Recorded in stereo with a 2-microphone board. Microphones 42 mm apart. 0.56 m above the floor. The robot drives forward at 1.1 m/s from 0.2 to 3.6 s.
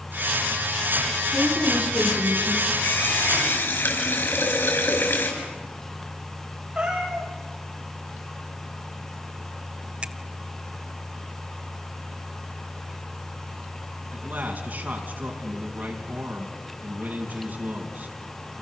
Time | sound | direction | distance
1.3 | a woman speaking | 25° left (ahead or behind) | 6.5 m
2.8 | a running tap | 65° left (ahead or behind) | 5.5 m
6.8 | a cat meowing | 20° right (ahead or behind) | 6.5 m
10.0 | a finger snap | 30° right (ahead or behind) | 0.8 m
14.1 | a man speaking | 40° right (ahead or behind) | 4.5 m